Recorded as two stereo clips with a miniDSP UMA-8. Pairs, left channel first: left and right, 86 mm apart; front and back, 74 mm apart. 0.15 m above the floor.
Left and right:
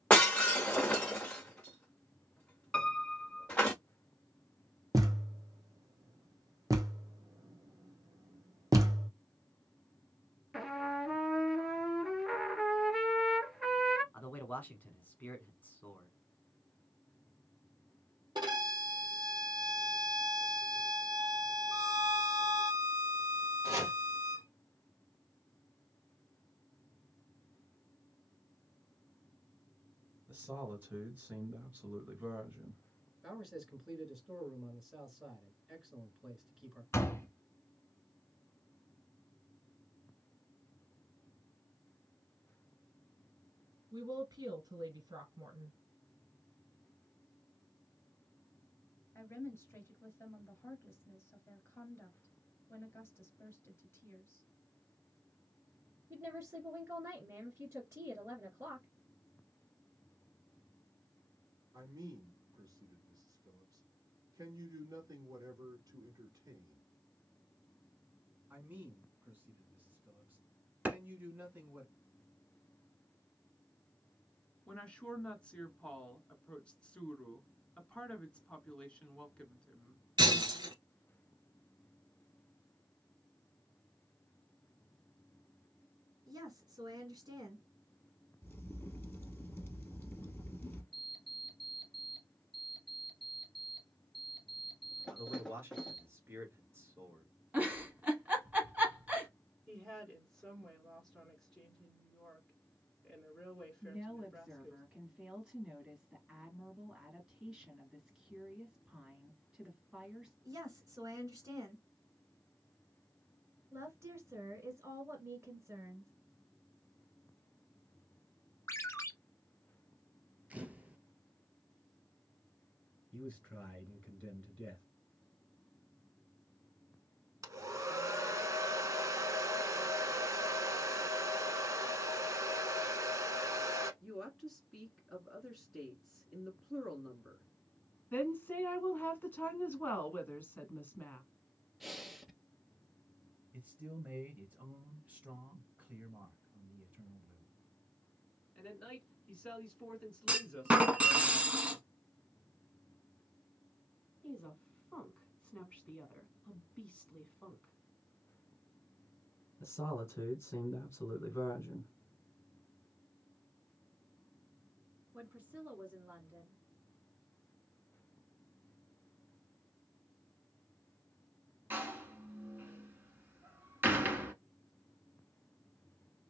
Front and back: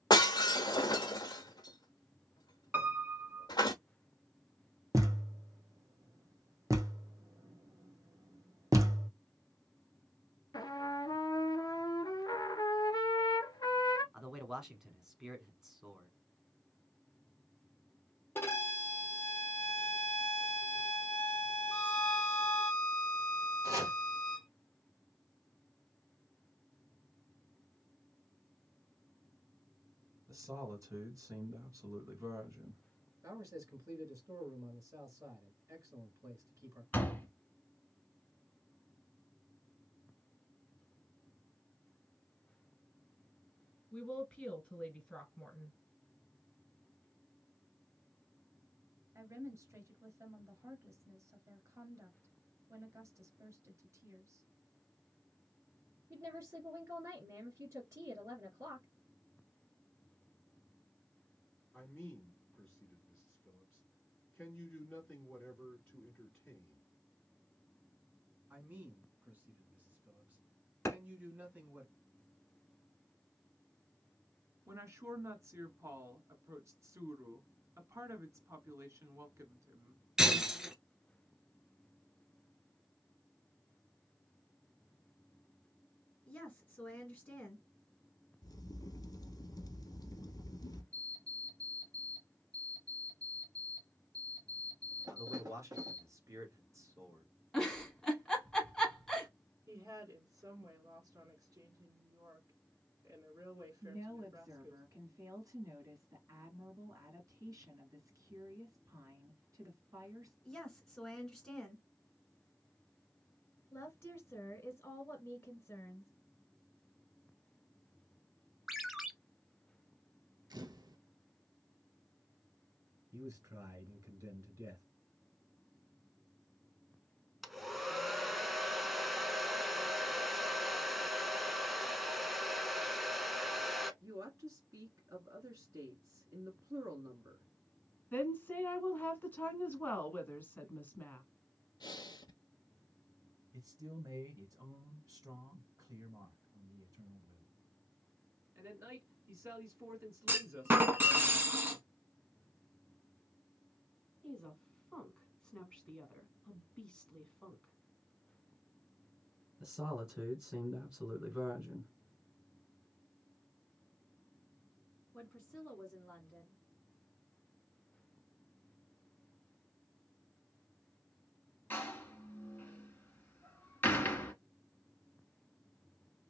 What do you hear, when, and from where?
0.1 s breaking glass: 15° left, 0.9 m
2.7 s a piano: 160° left, 1.1 m
4.9 s a thud: 135° right, 0.8 m
10.5 s a trumpet: straight ahead, 0.6 m
14.1 s a man speaking: 110° left, 1.1 m
18.4 s a violin: 60° right, 1.2 m
21.7 s a violin: 70° right, 0.8 m
23.6 s chopping: 145° right, 1.8 m
30.3 s a man speaking: 155° right, 2.5 m
33.2 s a man speaking: 175° right, 2 m
36.9 s a door slam: 50° left, 1.1 m
43.9 s a woman speaking: 75° right, 2.5 m
49.1 s a woman speaking: 145° left, 1.9 m
56.1 s a woman speaking: 145° right, 1.9 m
61.7 s a man speaking: 80° right, 1.8 m
68.5 s a man speaking: 135° right, 1.8 m
70.8 s a clap: 30° right, 1.4 m
74.7 s a woman speaking: 160° left, 1.4 m
80.2 s breaking glass: 100° right, 0.9 m
86.3 s a woman speaking: 70° right, 2 m
88.4 s a crack: 25° left, 1.1 m
90.9 s an alarm clock: straight behind, 1.5 m
95.1 s a man speaking: 150° right, 2 m
97.5 s a giggle: 65° right, 1.4 m
99.7 s a woman speaking: 175° left, 2.0 m
103.8 s a woman speaking: 170° right, 2.5 m
110.5 s a woman speaking: 75° right, 2 m
113.7 s a woman speaking: 50° right, 1.5 m
118.7 s a ringtone: 100° left, 1.2 m
120.5 s a camera shutter: 160° right, 0.6 m
123.1 s a man speaking: 160° left, 2 m
127.4 s a hair dryer: 90° right, 0.7 m
134.0 s a woman speaking: 175° right, 1.8 m
138.1 s a woman speaking: 40° left, 1.4 m
141.8 s breathing: straight ahead, 0.5 m
143.5 s a man speaking: 155° right, 2.5 m
148.6 s a man speaking: 160° left, 1.5 m
150.3 s a clunk: 150° right, 0.9 m
154.2 s a woman speaking: 50° left, 1.5 m
159.6 s a man speaking: 115° left, 1.4 m
165.1 s a woman speaking: 55° right, 1.7 m
171.7 s a door slam: 40° right, 1.2 m